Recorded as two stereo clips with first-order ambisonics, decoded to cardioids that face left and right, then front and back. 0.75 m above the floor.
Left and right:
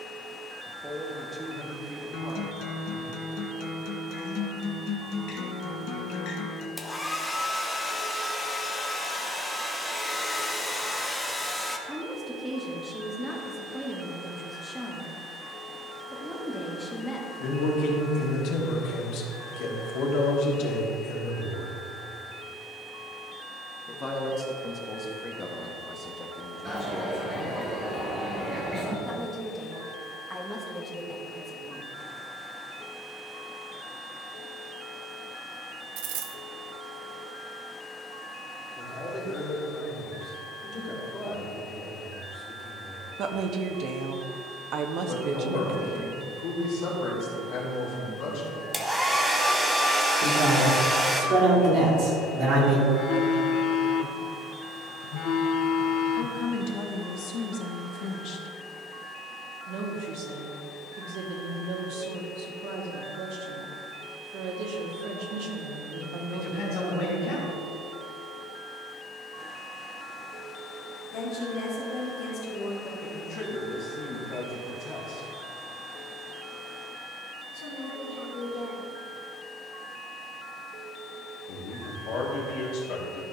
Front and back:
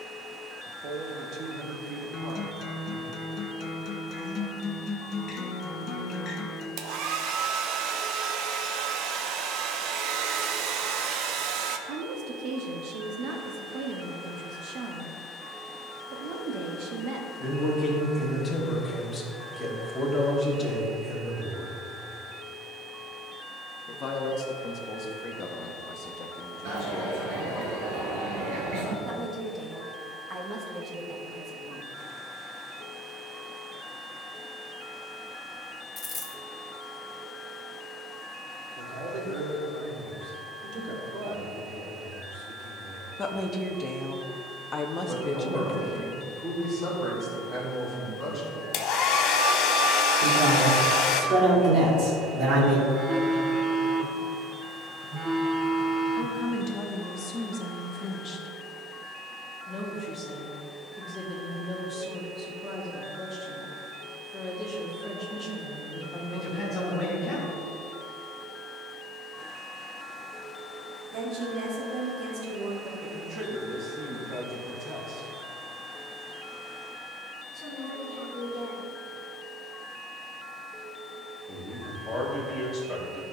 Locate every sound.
0.7 s a man speaking: 175° right, 1.0 m
2.1 s a guitar: 60° left, 1.1 m
6.8 s a hair dryer: 175° left, 0.6 m
11.9 s a woman speaking: straight behind, 1.1 m
17.4 s a man speaking: 80° left, 1.7 m
23.9 s a man speaking: 40° left, 0.9 m
26.6 s a dropped coin: 160° right, 2 m
29.1 s a woman speaking: 165° left, 1.0 m
36.0 s a dropped coin: 80° right, 0.7 m
38.8 s a man speaking: 150° left, 1.9 m
43.2 s a woman speaking: 60° right, 0.7 m
45.1 s a man speaking: 110° left, 2.5 m
48.7 s a hair dryer: 5° right, 0.8 m
50.2 s a man speaking: 135° right, 2 m
52.9 s a phone buzzing: 110° left, 0.6 m
56.2 s a woman speaking: 55° left, 0.9 m
59.7 s a woman speaking: 85° right, 1.8 m
66.3 s a woman speaking: 60° left, 2.5 m
71.1 s a woman speaking: 140° left, 1.6 m
73.0 s a man speaking: 140° left, 3 m
77.5 s a woman speaking: 75° left, 2.5 m
81.5 s a man speaking: 80° left, 1.5 m